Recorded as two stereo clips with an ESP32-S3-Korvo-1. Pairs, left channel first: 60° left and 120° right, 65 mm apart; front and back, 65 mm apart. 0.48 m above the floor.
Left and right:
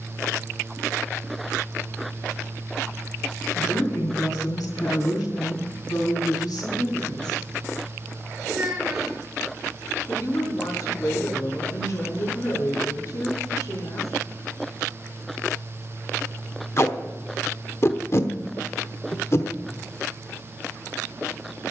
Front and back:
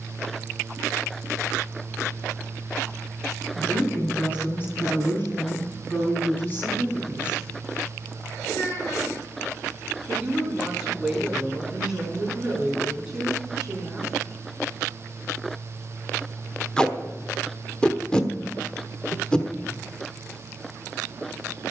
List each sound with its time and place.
3.5 s a woman speaking: 60° left, 6.5 m
8.5 s a child speaking: 45° right, 1.9 m
10.1 s a woman speaking: 100° left, 4 m
16.8 s tape being pulled: 70° left, 1.0 m